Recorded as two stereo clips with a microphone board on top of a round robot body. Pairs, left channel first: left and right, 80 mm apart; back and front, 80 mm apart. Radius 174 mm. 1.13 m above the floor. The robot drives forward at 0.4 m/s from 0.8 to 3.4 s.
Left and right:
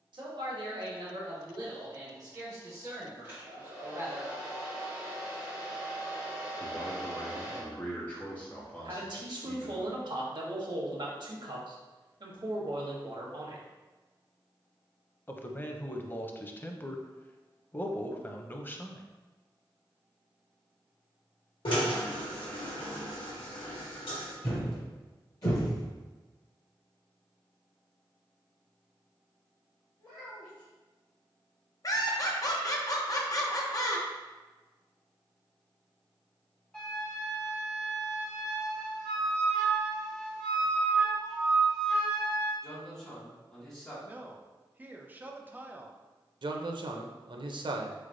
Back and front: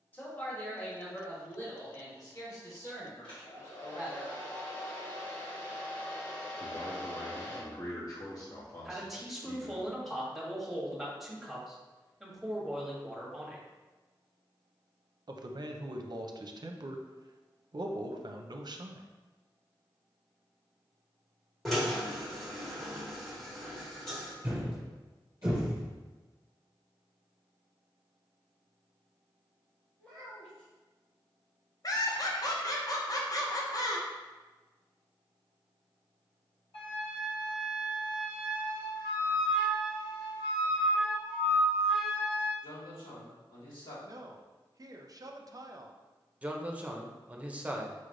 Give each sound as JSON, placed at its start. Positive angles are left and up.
{"t": 0.1, "sound": "a man speaking", "azimuth_deg": -115, "distance_m": 1.3}
{"t": 3.2, "sound": "a hair dryer", "azimuth_deg": -155, "distance_m": 1.5}
{"t": 6.6, "sound": "a man speaking", "azimuth_deg": 155, "distance_m": 0.9}
{"t": 8.8, "sound": "a man speaking", "azimuth_deg": -90, "distance_m": 1.2}
{"t": 15.3, "sound": "a man speaking", "azimuth_deg": 25, "distance_m": 0.5}
{"t": 21.6, "sound": "a drill", "azimuth_deg": 90, "distance_m": 1.0}
{"t": 24.4, "sound": "a thud", "azimuth_deg": 45, "distance_m": 0.9}
{"t": 30.0, "sound": "a child speaking", "azimuth_deg": 125, "distance_m": 1.0}
{"t": 31.8, "sound": "laughter", "azimuth_deg": 135, "distance_m": 0.8}
{"t": 36.7, "sound": "a flute", "azimuth_deg": 165, "distance_m": 1.1}
{"t": 42.6, "sound": "a man speaking", "azimuth_deg": 170, "distance_m": 2.0}
{"t": 44.0, "sound": "a man speaking", "azimuth_deg": -25, "distance_m": 0.6}
{"t": 46.4, "sound": "a man speaking", "azimuth_deg": -75, "distance_m": 0.6}